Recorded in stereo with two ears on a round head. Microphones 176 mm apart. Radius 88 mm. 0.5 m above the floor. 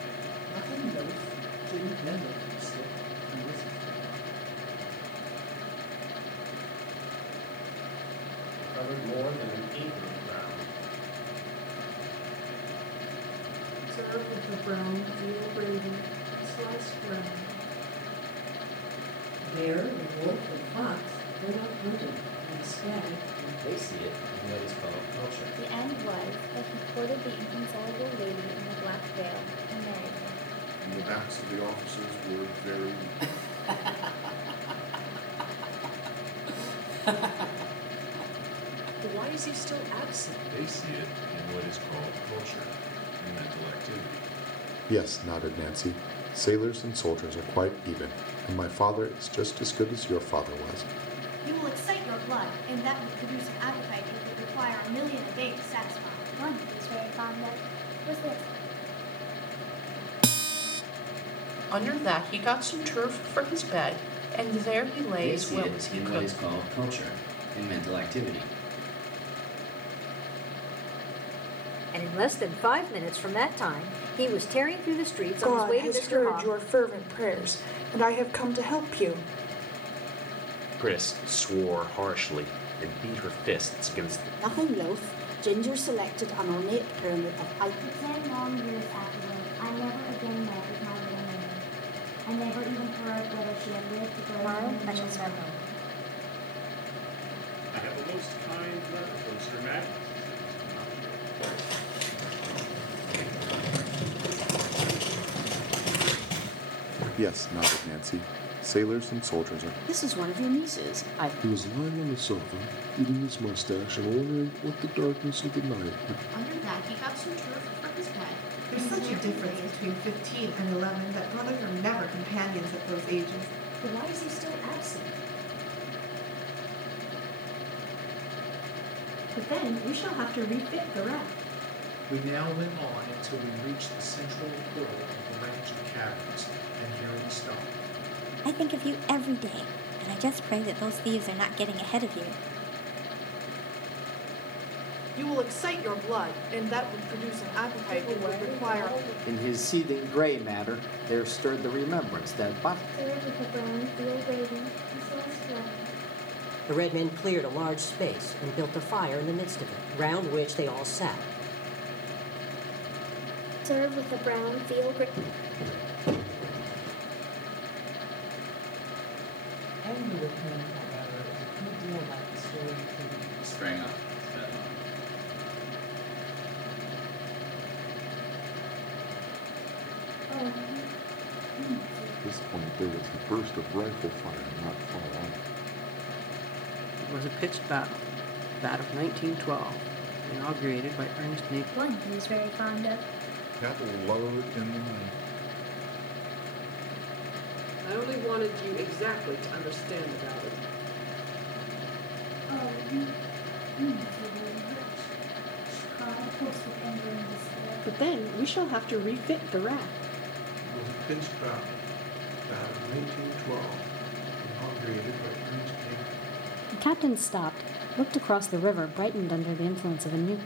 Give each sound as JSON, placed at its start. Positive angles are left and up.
{"t": 0.5, "sound": "a woman speaking", "side_deg": 25, "distance_m": 7.5}
{"t": 2.0, "sound": "a woman speaking", "side_deg": -75, "distance_m": 6.0}
{"t": 8.6, "sound": "a man speaking", "side_deg": 25, "distance_m": 7.0}
{"t": 13.9, "sound": "a woman speaking", "side_deg": -70, "distance_m": 5.5}
{"t": 19.4, "sound": "a woman speaking", "side_deg": -35, "distance_m": 7.0}
{"t": 23.6, "sound": "a man speaking", "side_deg": 25, "distance_m": 8.0}
{"t": 25.6, "sound": "a woman speaking", "side_deg": 30, "distance_m": 2.5}
{"t": 30.8, "sound": "a man speaking", "side_deg": -70, "distance_m": 8.0}
{"t": 33.2, "sound": "laughter", "side_deg": -25, "distance_m": 3.5}
{"t": 39.0, "sound": "a woman speaking", "side_deg": -45, "distance_m": 2.5}
{"t": 40.5, "sound": "a man speaking", "side_deg": -60, "distance_m": 3.5}
{"t": 44.9, "sound": "a man speaking", "side_deg": 25, "distance_m": 1.3}
{"t": 51.5, "sound": "a woman speaking", "side_deg": -70, "distance_m": 4.0}
{"t": 56.4, "sound": "a woman speaking", "side_deg": -15, "distance_m": 3.5}
{"t": 60.2, "sound": "a guitar", "side_deg": -25, "distance_m": 0.5}
{"t": 61.7, "sound": "a woman speaking", "side_deg": 5, "distance_m": 2.5}
{"t": 65.2, "sound": "a man speaking", "side_deg": -35, "distance_m": 8.5}
{"t": 71.9, "sound": "a woman speaking", "side_deg": 10, "distance_m": 1.6}
{"t": 75.4, "sound": "a woman speaking", "side_deg": 10, "distance_m": 1.8}
{"t": 80.8, "sound": "a man speaking", "side_deg": 5, "distance_m": 1.5}
{"t": 84.4, "sound": "a woman speaking", "side_deg": -25, "distance_m": 1.9}
{"t": 87.8, "sound": "a woman speaking", "side_deg": 15, "distance_m": 4.0}
{"t": 94.4, "sound": "a woman speaking", "side_deg": -10, "distance_m": 2.5}
{"t": 97.7, "sound": "a man speaking", "side_deg": -50, "distance_m": 7.5}
{"t": 101.4, "sound": "crumpling", "side_deg": 25, "distance_m": 8.0}
{"t": 107.2, "sound": "a man speaking", "side_deg": -15, "distance_m": 0.7}
{"t": 109.9, "sound": "a woman speaking", "side_deg": -15, "distance_m": 1.0}
{"t": 111.4, "sound": "a man speaking", "side_deg": -25, "distance_m": 1.0}
{"t": 116.3, "sound": "a woman speaking", "side_deg": 5, "distance_m": 6.0}
{"t": 118.7, "sound": "a woman speaking", "side_deg": -55, "distance_m": 5.5}
{"t": 123.8, "sound": "a woman speaking", "side_deg": 0, "distance_m": 8.5}
{"t": 129.3, "sound": "a woman speaking", "side_deg": 10, "distance_m": 5.5}
{"t": 132.1, "sound": "a man speaking", "side_deg": -70, "distance_m": 7.0}
{"t": 138.4, "sound": "a woman speaking", "side_deg": -30, "distance_m": 0.8}
{"t": 145.2, "sound": "a woman speaking", "side_deg": 0, "distance_m": 2.0}
{"t": 147.9, "sound": "a woman speaking", "side_deg": 25, "distance_m": 3.0}
{"t": 149.3, "sound": "a man speaking", "side_deg": 20, "distance_m": 1.3}
{"t": 152.9, "sound": "a woman speaking", "side_deg": -30, "distance_m": 2.5}
{"t": 156.7, "sound": "a man speaking", "side_deg": 15, "distance_m": 1.7}
{"t": 163.7, "sound": "a woman speaking", "side_deg": -40, "distance_m": 1.6}
{"t": 165.2, "sound": "footsteps", "side_deg": -25, "distance_m": 9.5}
{"t": 169.8, "sound": "a woman speaking", "side_deg": 0, "distance_m": 3.5}
{"t": 173.4, "sound": "a man speaking", "side_deg": 5, "distance_m": 9.5}
{"t": 180.3, "sound": "a woman speaking", "side_deg": -40, "distance_m": 6.0}
{"t": 182.2, "sound": "a man speaking", "side_deg": -5, "distance_m": 1.1}
{"t": 187.0, "sound": "a man speaking", "side_deg": -10, "distance_m": 0.8}
{"t": 191.8, "sound": "a woman speaking", "side_deg": -50, "distance_m": 2.0}
{"t": 193.6, "sound": "a man speaking", "side_deg": -45, "distance_m": 1.6}
{"t": 197.8, "sound": "a woman speaking", "side_deg": -30, "distance_m": 5.5}
{"t": 202.5, "sound": "a woman speaking", "side_deg": 55, "distance_m": 2.5}
{"t": 207.8, "sound": "a woman speaking", "side_deg": 30, "distance_m": 1.0}
{"t": 210.6, "sound": "a man speaking", "side_deg": -60, "distance_m": 8.5}
{"t": 216.7, "sound": "a woman speaking", "side_deg": 25, "distance_m": 0.7}